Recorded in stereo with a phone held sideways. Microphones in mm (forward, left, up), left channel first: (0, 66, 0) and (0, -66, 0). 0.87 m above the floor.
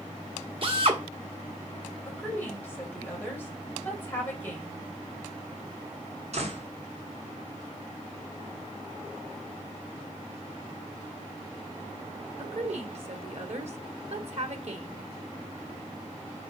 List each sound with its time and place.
0.6 s a drill: 45° right (ahead or behind), 1.4 m
2.0 s a woman speaking: 15° left (ahead or behind), 4 m
6.3 s a door slam: 55° right (ahead or behind), 1.9 m
12.4 s a woman speaking: 55° right (ahead or behind), 1.6 m